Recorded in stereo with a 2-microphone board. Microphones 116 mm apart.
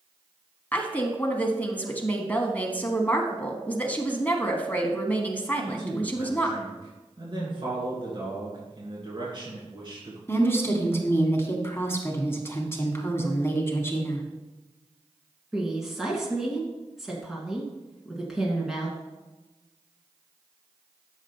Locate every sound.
0.7 s a woman speaking: 15° left (ahead or behind), 1.2 m
5.6 s a man speaking: 45° right (ahead or behind), 2.5 m
10.3 s a woman speaking: 20° left (ahead or behind), 1.3 m
15.5 s a woman speaking: 5° right (ahead or behind), 2 m